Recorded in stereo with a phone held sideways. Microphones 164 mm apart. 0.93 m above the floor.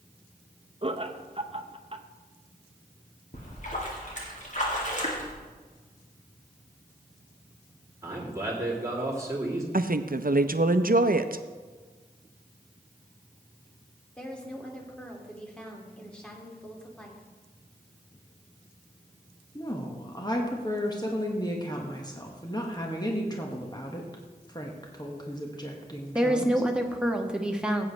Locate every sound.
0.8 s laughter: 35° right (ahead or behind), 0.9 m
3.3 s a splash: 50° left (ahead or behind), 2 m
8.0 s a man speaking: 20° right (ahead or behind), 2.5 m
9.7 s a woman speaking: 60° right (ahead or behind), 0.6 m
14.2 s a woman speaking: 5° left (ahead or behind), 2 m
19.6 s a woman speaking: 25° left (ahead or behind), 1.3 m
26.1 s a woman speaking: 5° right (ahead or behind), 1.1 m